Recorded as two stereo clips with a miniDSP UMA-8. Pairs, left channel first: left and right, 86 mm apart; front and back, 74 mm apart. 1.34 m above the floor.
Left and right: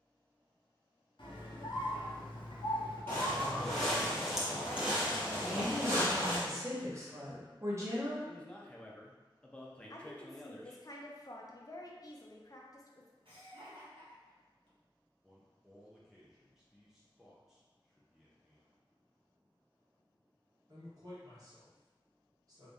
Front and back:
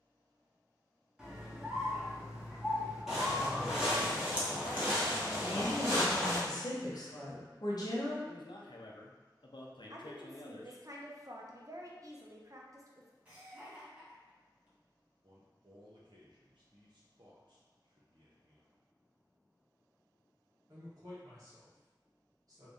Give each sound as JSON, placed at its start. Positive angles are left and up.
{"t": 1.2, "sound": "a scream", "azimuth_deg": 100, "distance_m": 0.9}
{"t": 3.1, "sound": "footsteps", "azimuth_deg": 100, "distance_m": 1.4}
{"t": 5.4, "sound": "a woman speaking", "azimuth_deg": -30, "distance_m": 1.0}
{"t": 8.3, "sound": "a man speaking", "azimuth_deg": 15, "distance_m": 0.6}
{"t": 9.9, "sound": "a woman speaking", "azimuth_deg": 140, "distance_m": 0.6}
{"t": 13.2, "sound": "laughter", "azimuth_deg": -110, "distance_m": 1.9}
{"t": 15.2, "sound": "a man speaking", "azimuth_deg": -175, "distance_m": 0.6}
{"t": 20.7, "sound": "a man speaking", "azimuth_deg": -140, "distance_m": 1.4}